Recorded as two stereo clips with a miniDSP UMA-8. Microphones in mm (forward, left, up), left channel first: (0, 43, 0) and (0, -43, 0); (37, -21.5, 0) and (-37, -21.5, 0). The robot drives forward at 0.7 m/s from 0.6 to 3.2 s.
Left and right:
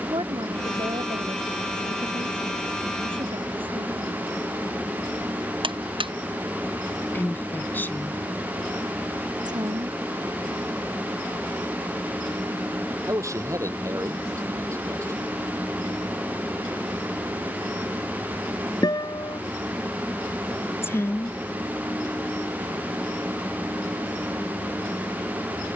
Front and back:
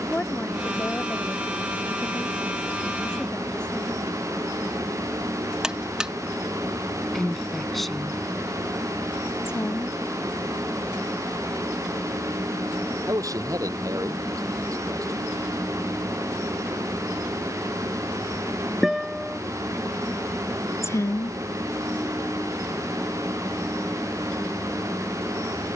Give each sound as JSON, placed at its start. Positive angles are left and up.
{"t": 0.1, "sound": "a woman speaking", "azimuth_deg": -70}
{"t": 5.6, "sound": "a buzzer", "azimuth_deg": -100}
{"t": 7.1, "sound": "a woman speaking", "azimuth_deg": 85}
{"t": 9.4, "sound": "a woman speaking", "azimuth_deg": -55}
{"t": 13.1, "sound": "a man speaking", "azimuth_deg": -140}
{"t": 18.8, "sound": "a guitar", "azimuth_deg": 95}
{"t": 20.8, "sound": "a woman speaking", "azimuth_deg": 35}